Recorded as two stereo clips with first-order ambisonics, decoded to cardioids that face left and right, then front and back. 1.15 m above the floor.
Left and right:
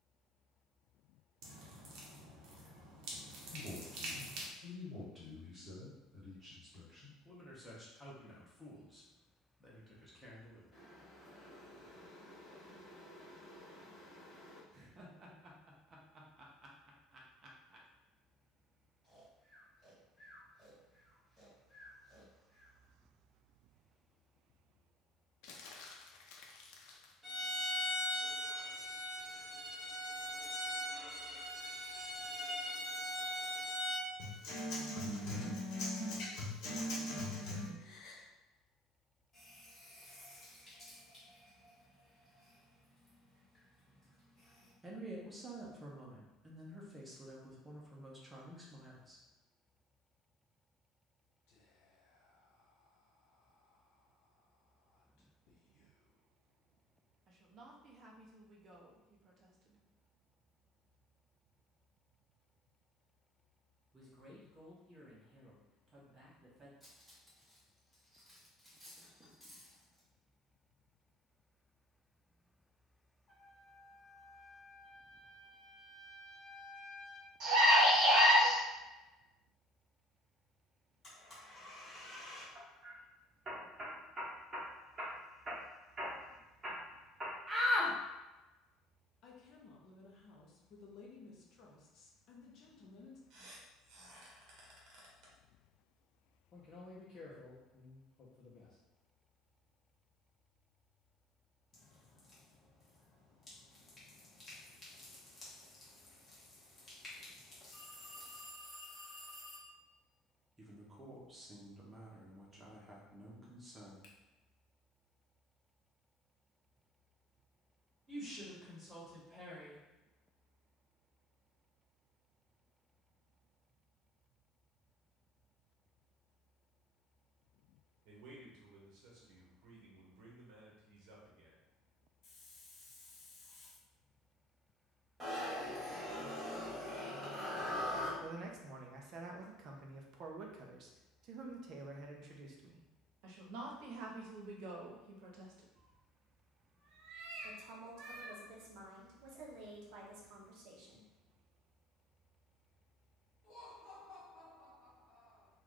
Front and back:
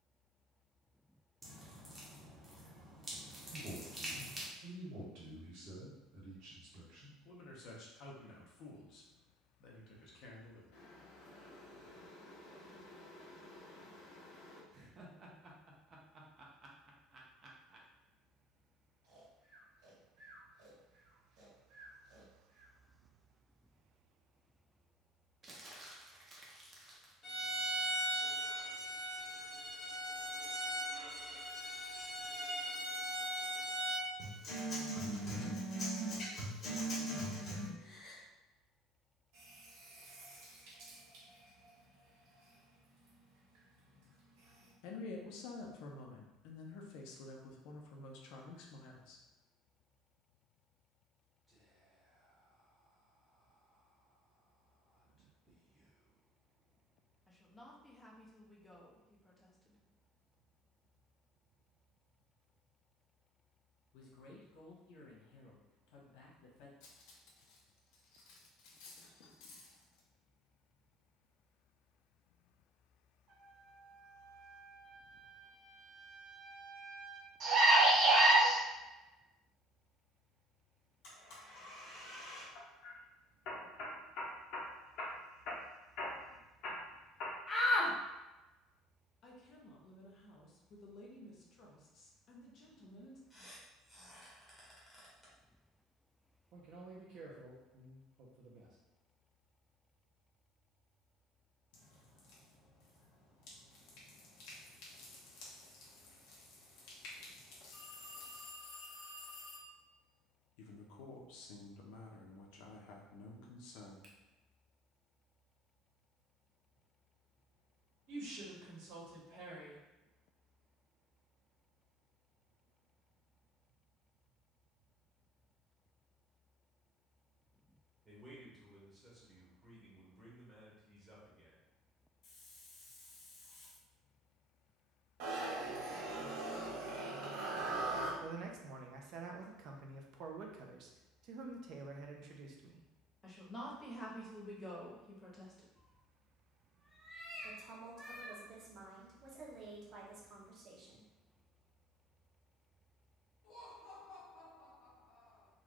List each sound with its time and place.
1.4 s dripping: 100° right, 0.8 m
3.5 s a man speaking: 175° right, 1.9 m
7.2 s a man speaking: 5° left, 0.8 m
10.7 s boiling: 10° left, 1.2 m
14.7 s laughter: 135° right, 0.6 m
19.0 s snoring: straight behind, 1.8 m
25.4 s crumpling: 105° left, 0.6 m
27.2 s a violin: 35° right, 0.9 m
34.2 s a guitar: 65° left, 1.3 m
37.8 s a gasp: 55° left, 1.8 m
39.3 s a running tap: 175° left, 1.3 m
44.8 s a woman speaking: 15° right, 0.6 m
51.5 s whispering: 90° left, 1.1 m
57.3 s a woman speaking: 75° right, 0.6 m
63.9 s a man speaking: 20° right, 1.2 m
66.8 s cutlery clinking: 5° right, 0.7 m
73.3 s a trumpet: 155° left, 1.4 m
77.4 s a scream: 130° right, 1.9 m
81.0 s a blender: 15° left, 1.7 m
82.5 s hammering: 25° right, 0.9 m
87.5 s a shout: 40° right, 0.5 m
89.2 s a woman speaking: 45° left, 0.8 m
93.3 s a squeak: 90° right, 0.9 m
96.5 s a man speaking: 150° left, 0.6 m
101.7 s dripping: 15° left, 1.0 m
107.7 s a phone ringing: 5° left, 1.7 m
110.6 s a man speaking: 15° right, 0.8 m
114.0 s a finger snap: 120° left, 0.6 m
118.1 s a woman speaking: 175° right, 1.7 m
128.1 s a man speaking: 105° right, 1.0 m
132.2 s a hiss: 40° left, 0.8 m
135.2 s a zipper: 165° right, 1.0 m
138.2 s a man speaking: 140° right, 0.5 m
143.2 s a woman speaking: 75° right, 0.8 m
145.8 s a cat meowing: 90° right, 0.5 m
147.4 s a woman speaking: 120° right, 0.8 m
153.4 s laughter: 50° left, 1.3 m